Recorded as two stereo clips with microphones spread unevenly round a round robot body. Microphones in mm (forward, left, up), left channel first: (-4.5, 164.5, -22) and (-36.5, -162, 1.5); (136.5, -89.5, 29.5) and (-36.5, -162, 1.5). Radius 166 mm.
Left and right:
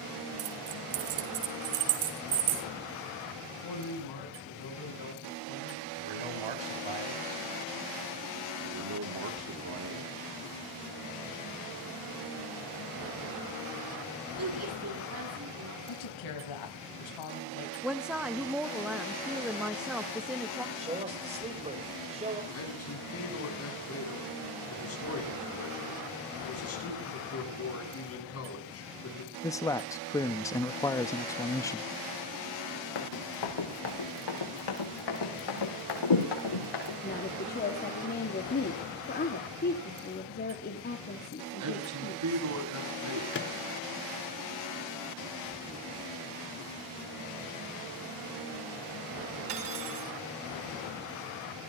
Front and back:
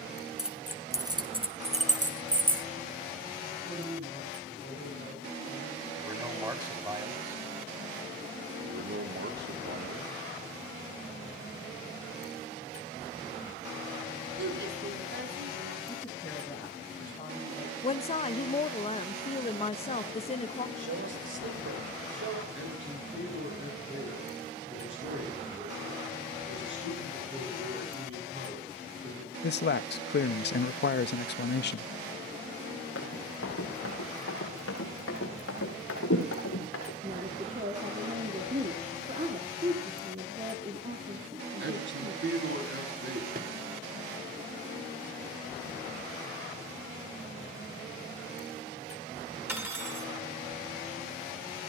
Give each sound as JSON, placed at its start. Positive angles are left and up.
{"t": 0.4, "sound": "keys jangling", "azimuth_deg": -70, "distance_m": 1.9}
{"t": 3.4, "sound": "a man speaking", "azimuth_deg": 105, "distance_m": 9.0}
{"t": 6.0, "sound": "a man speaking", "azimuth_deg": -90, "distance_m": 7.0}
{"t": 8.6, "sound": "a man speaking", "azimuth_deg": -140, "distance_m": 2.0}
{"t": 14.4, "sound": "a woman speaking", "azimuth_deg": -140, "distance_m": 7.5}
{"t": 15.9, "sound": "a woman speaking", "azimuth_deg": 105, "distance_m": 4.5}
{"t": 17.8, "sound": "a woman speaking", "azimuth_deg": 0, "distance_m": 0.8}
{"t": 20.8, "sound": "a man speaking", "azimuth_deg": -170, "distance_m": 4.0}
{"t": 22.5, "sound": "a man speaking", "azimuth_deg": 130, "distance_m": 8.0}
{"t": 29.4, "sound": "a man speaking", "azimuth_deg": 10, "distance_m": 0.9}
{"t": 33.0, "sound": "running footsteps", "azimuth_deg": 70, "distance_m": 4.0}
{"t": 37.0, "sound": "a woman speaking", "azimuth_deg": 140, "distance_m": 2.0}
{"t": 41.6, "sound": "a man speaking", "azimuth_deg": -140, "distance_m": 6.0}
{"t": 43.3, "sound": "a microwave", "azimuth_deg": 145, "distance_m": 0.8}
{"t": 49.5, "sound": "cutlery clinking", "azimuth_deg": -80, "distance_m": 4.5}